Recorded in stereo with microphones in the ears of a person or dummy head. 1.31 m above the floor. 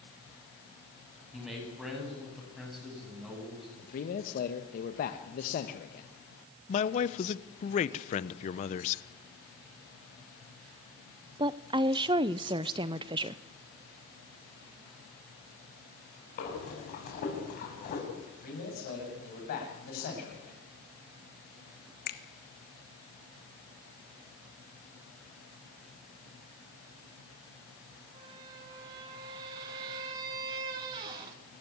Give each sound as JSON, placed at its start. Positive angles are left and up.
{"t": 1.3, "sound": "a man speaking", "side_deg": -5, "distance_m": 9.5}
{"t": 3.8, "sound": "a man speaking", "side_deg": 50, "distance_m": 1.3}
{"t": 6.7, "sound": "a man speaking", "side_deg": 40, "distance_m": 0.9}
{"t": 11.4, "sound": "a woman speaking", "side_deg": -30, "distance_m": 0.7}
{"t": 16.4, "sound": "breathing", "side_deg": 45, "distance_m": 7.0}
{"t": 18.3, "sound": "a man speaking", "side_deg": 50, "distance_m": 8.0}
{"t": 22.1, "sound": "a finger snap", "side_deg": 50, "distance_m": 1.3}
{"t": 28.1, "sound": "a squeak", "side_deg": -25, "distance_m": 1.3}